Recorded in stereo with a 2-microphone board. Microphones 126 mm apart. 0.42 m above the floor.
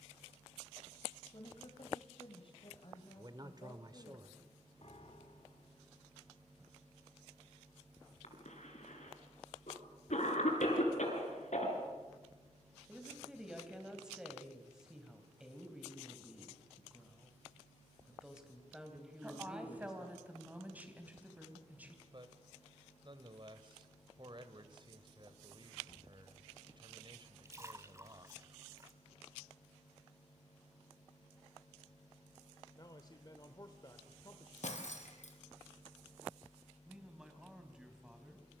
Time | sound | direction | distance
1.3 | a woman speaking | 45° left (ahead or behind) | 2.5 m
3.1 | a man speaking | 30° right (ahead or behind) | 1.2 m
4.8 | a piano | 50° left (ahead or behind) | 2 m
8.2 | a cough | 65° left (ahead or behind) | 5 m
12.9 | a woman speaking | 5° right (ahead or behind) | 3 m
19.2 | a woman speaking | 10° right (ahead or behind) | 3.5 m
22.1 | a man speaking | 40° right (ahead or behind) | 1.7 m
27.4 | a splash | 25° right (ahead or behind) | 0.7 m
32.8 | a man speaking | 30° left (ahead or behind) | 1.1 m
34.6 | breaking glass | 70° left (ahead or behind) | 3.5 m
36.9 | a man speaking | 5° right (ahead or behind) | 3.5 m